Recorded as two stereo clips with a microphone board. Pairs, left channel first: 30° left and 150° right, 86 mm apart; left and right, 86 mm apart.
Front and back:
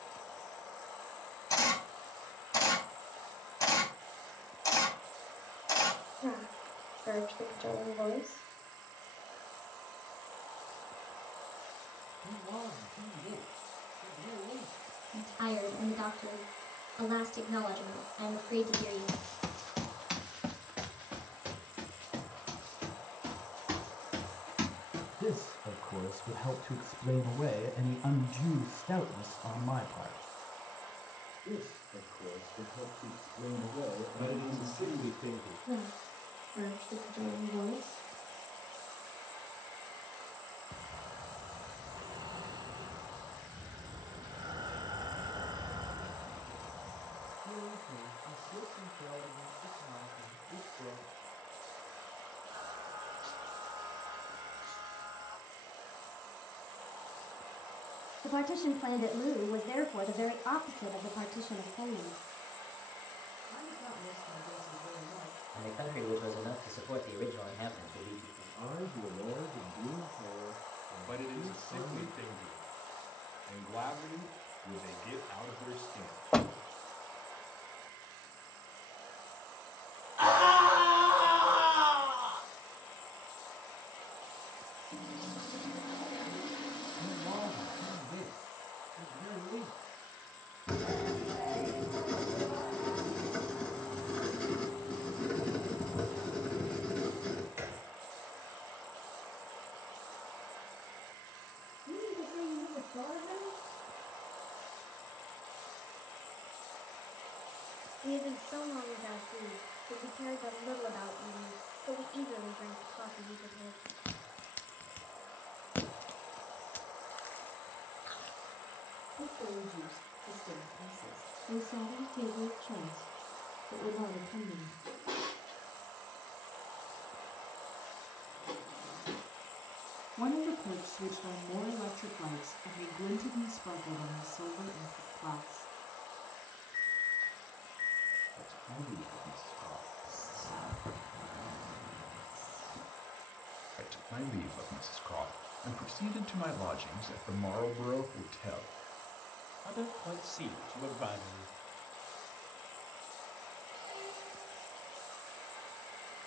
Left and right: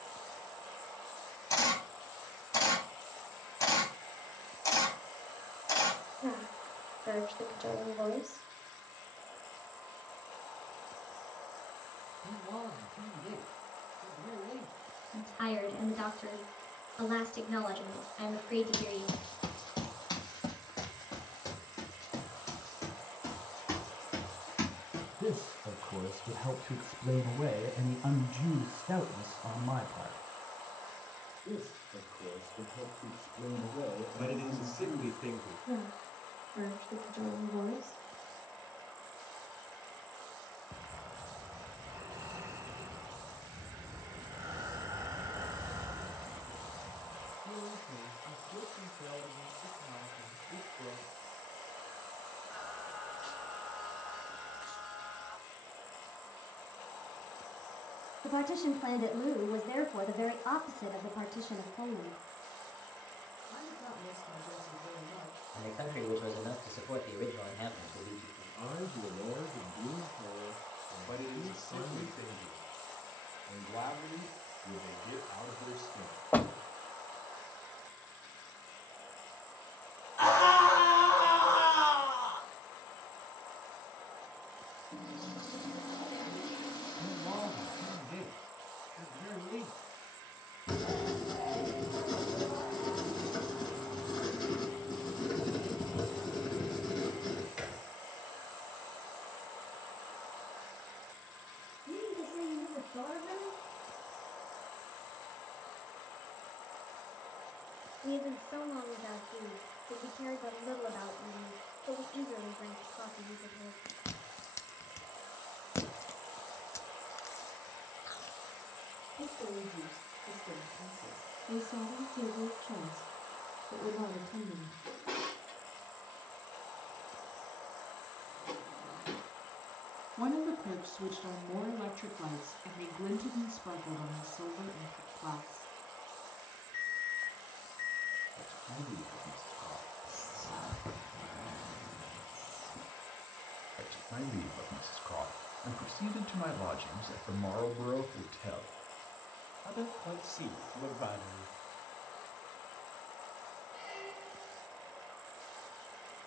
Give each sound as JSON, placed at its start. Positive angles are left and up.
{"t": 1.5, "sound": "a camera shutter", "azimuth_deg": 55, "distance_m": 2.0}
{"t": 6.2, "sound": "a woman speaking", "azimuth_deg": -15, "distance_m": 1.5}
{"t": 12.2, "sound": "a man speaking", "azimuth_deg": 180, "distance_m": 5.0}
{"t": 15.1, "sound": "a woman speaking", "azimuth_deg": 165, "distance_m": 3.5}
{"t": 18.7, "sound": "running footsteps", "azimuth_deg": 100, "distance_m": 1.0}
{"t": 25.2, "sound": "a man speaking", "azimuth_deg": -30, "distance_m": 1.4}
{"t": 31.4, "sound": "a man speaking", "azimuth_deg": 145, "distance_m": 5.0}
{"t": 34.2, "sound": "a man speaking", "azimuth_deg": 175, "distance_m": 4.5}
{"t": 35.7, "sound": "a woman speaking", "azimuth_deg": 150, "distance_m": 5.0}
{"t": 40.7, "sound": "breathing", "azimuth_deg": -140, "distance_m": 0.8}
{"t": 47.4, "sound": "a man speaking", "azimuth_deg": 160, "distance_m": 4.0}
{"t": 52.5, "sound": "singing", "azimuth_deg": 175, "distance_m": 4.0}
{"t": 58.2, "sound": "a woman speaking", "azimuth_deg": 55, "distance_m": 1.8}
{"t": 63.5, "sound": "a woman speaking", "azimuth_deg": 160, "distance_m": 5.5}
{"t": 65.5, "sound": "a man speaking", "azimuth_deg": 55, "distance_m": 1.7}
{"t": 68.4, "sound": "a man speaking", "azimuth_deg": 175, "distance_m": 5.0}
{"t": 71.1, "sound": "a man speaking", "azimuth_deg": 100, "distance_m": 1.6}
{"t": 76.3, "sound": "a door slam", "azimuth_deg": 95, "distance_m": 0.6}
{"t": 80.2, "sound": "a scream", "azimuth_deg": 145, "distance_m": 3.0}
{"t": 84.9, "sound": "a toilet flushing", "azimuth_deg": 55, "distance_m": 2.5}
{"t": 87.0, "sound": "a man speaking", "azimuth_deg": 175, "distance_m": 3.0}
{"t": 90.7, "sound": "writing", "azimuth_deg": 105, "distance_m": 3.0}
{"t": 97.6, "sound": "a gunshot", "azimuth_deg": -160, "distance_m": 1.0}
{"t": 101.9, "sound": "a woman speaking", "azimuth_deg": 180, "distance_m": 3.5}
{"t": 108.0, "sound": "a woman speaking", "azimuth_deg": 110, "distance_m": 1.2}
{"t": 113.8, "sound": "chewing", "azimuth_deg": 80, "distance_m": 0.7}
{"t": 119.2, "sound": "a woman speaking", "azimuth_deg": 150, "distance_m": 4.0}
{"t": 121.5, "sound": "a woman speaking", "azimuth_deg": 50, "distance_m": 2.5}
{"t": 124.8, "sound": "a drawer", "azimuth_deg": 165, "distance_m": 6.0}
{"t": 130.2, "sound": "a woman speaking", "azimuth_deg": -20, "distance_m": 1.9}
{"t": 136.7, "sound": "an alarm", "azimuth_deg": 155, "distance_m": 6.5}
{"t": 138.4, "sound": "a man speaking", "azimuth_deg": 160, "distance_m": 5.0}
{"t": 140.0, "sound": "whispering", "azimuth_deg": -175, "distance_m": 3.0}
{"t": 143.8, "sound": "a man speaking", "azimuth_deg": 85, "distance_m": 1.0}
{"t": 149.7, "sound": "a man speaking", "azimuth_deg": 125, "distance_m": 1.4}
{"t": 153.7, "sound": "a squeak", "azimuth_deg": 175, "distance_m": 3.0}